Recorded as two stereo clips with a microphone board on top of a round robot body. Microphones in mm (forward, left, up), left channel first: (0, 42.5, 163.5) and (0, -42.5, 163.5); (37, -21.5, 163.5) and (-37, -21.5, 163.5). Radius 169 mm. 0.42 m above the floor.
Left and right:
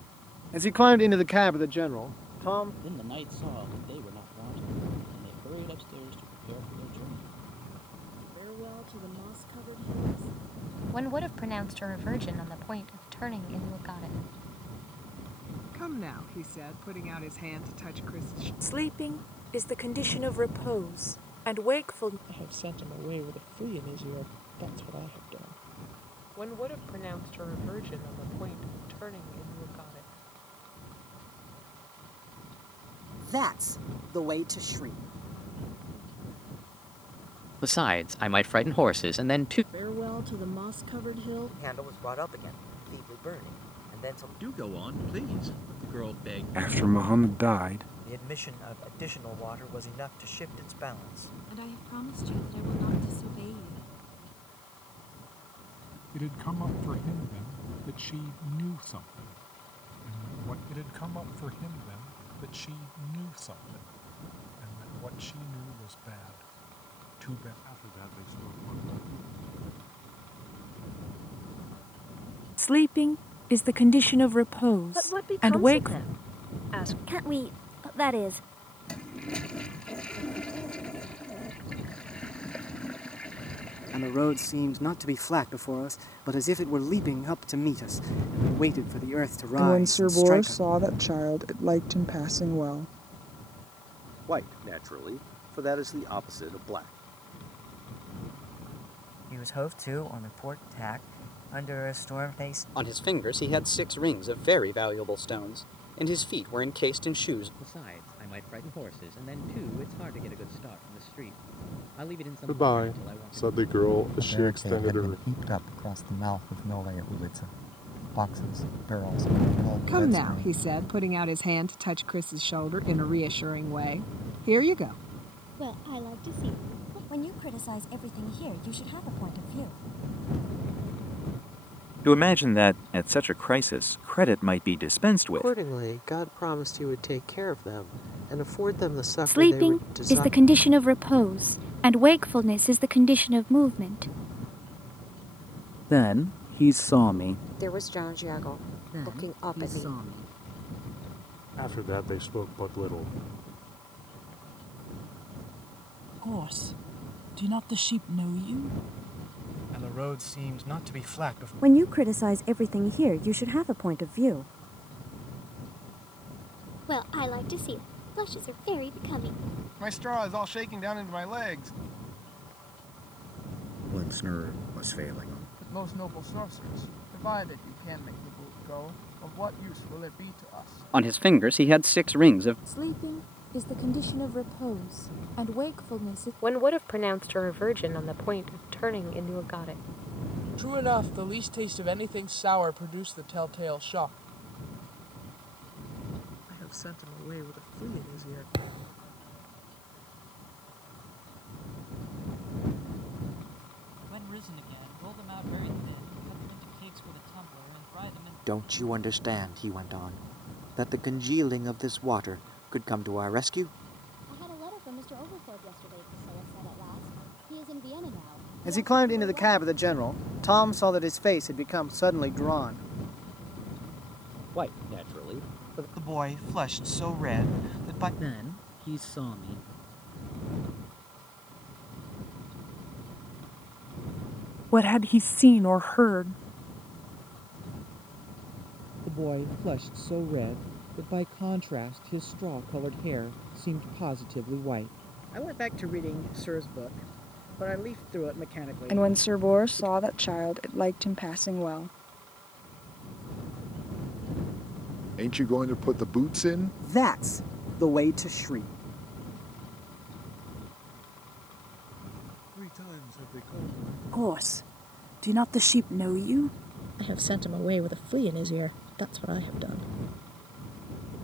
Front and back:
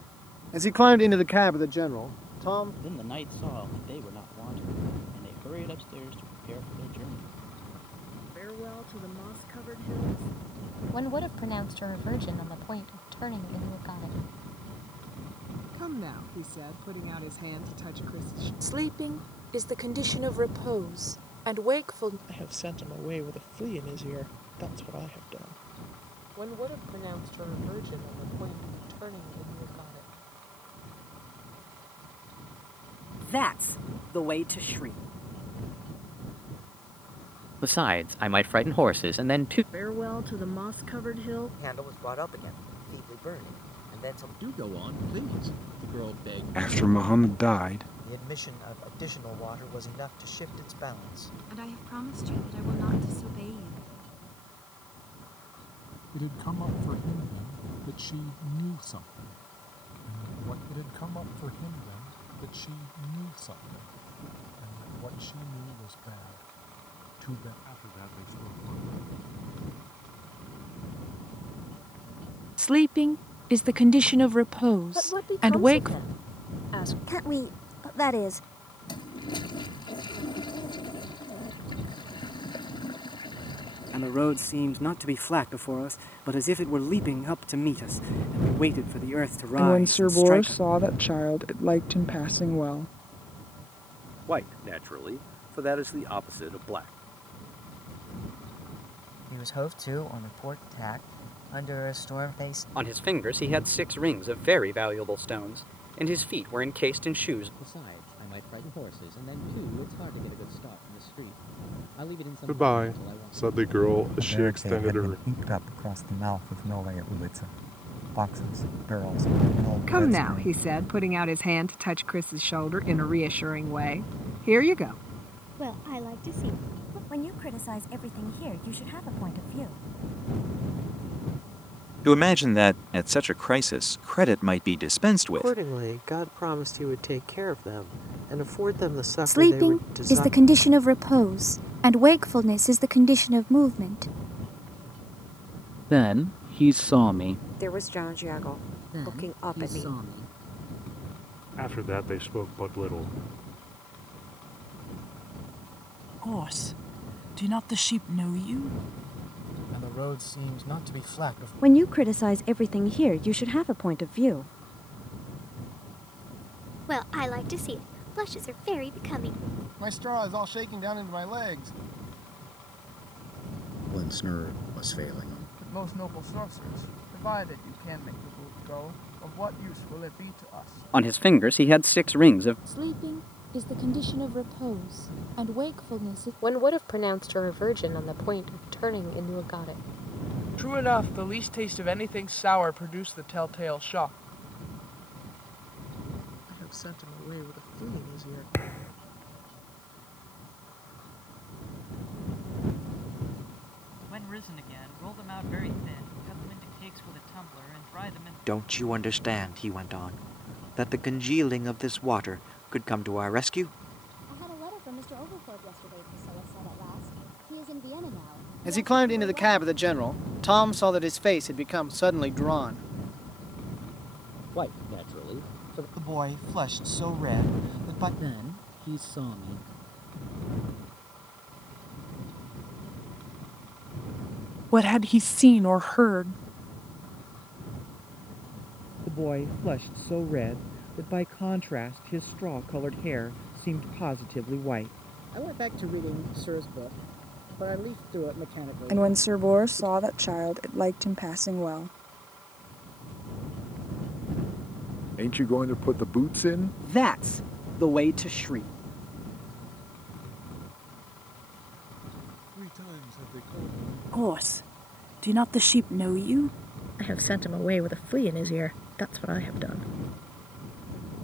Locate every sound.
0.5 s a man speaking: 150° right; by 2.7 s 25° left
2.8 s a man speaking: 70° right
8.3 s a woman speaking: 70° right
10.9 s a woman speaking: 5° left
15.7 s a woman speaking: 170° right
18.6 s a woman speaking: 150° left
22.3 s a woman speaking: 95° right
26.4 s a woman speaking: 165° left
33.2 s a man speaking: 60° right
37.6 s a man speaking: 160° left
39.7 s a woman speaking: 110° right
41.6 s a man speaking: 40° left
44.4 s a man speaking: 175° right
46.5 s a man speaking: 60° right
48.0 s a man speaking: 30° left
51.5 s a woman speaking: 95° left
56.1 s a man speaking: 15° left
60.7 s a man speaking: straight ahead
67.6 s a man speaking: 40° left
72.6 s a woman speaking: 125° left
75.0 s a woman speaking: 10° left
77.1 s a woman speaking: 25° right
78.9 s a toilet flushing: 10° left
83.9 s a man speaking: 50° left
89.6 s a woman speaking: 60° right
94.3 s a man speaking: 125° right
99.3 s a man speaking: 30° left
102.8 s a man speaking: 115° left
107.6 s a man speaking: 10° left
112.5 s a man speaking: 105° left
114.2 s a man speaking: 130° left
119.9 s a woman speaking: 110° right
125.6 s a woman speaking: 120° right
127.1 s a woman speaking: 65° left
132.1 s a man speaking: 85° left
135.3 s a woman speaking: 135° left
139.3 s a woman speaking: 155° right
145.9 s a man speaking: 120° left
147.6 s a woman speaking: 50° left
148.9 s a man speaking: 145° right
151.6 s a man speaking: 70° left
156.2 s a woman speaking: 90° right
159.7 s a man speaking: 5° right
161.6 s a woman speaking: 65° right
166.9 s a woman speaking: 90° left
169.8 s a man speaking: 170° right
173.9 s a man speaking: 25° right
175.6 s a woman speaking: 45° left
180.9 s a man speaking: 35° right
182.7 s a woman speaking: 150° left
186.4 s a woman speaking: 20° left
190.6 s a woman speaking: 70° right
196.5 s a woman speaking: 35° left
198.5 s a thud: 60° right
204.1 s a man speaking: 70° right
208.5 s a man speaking: 75° right
214.3 s a woman speaking: 135° right
218.7 s a man speaking: 90° left
224.6 s a man speaking: 10° right
226.0 s a man speaking: 170° right
228.2 s a man speaking: 170° left
234.7 s a woman speaking: 95° left
239.1 s a man speaking: 65° right
245.3 s a man speaking: 175° left
248.9 s a woman speaking: 160° left
255.2 s a man speaking: 15° right
256.8 s a man speaking: 70° left
262.6 s a man speaking: 145° left
264.1 s a woman speaking: 135° right
267.0 s a woman speaking: 70° right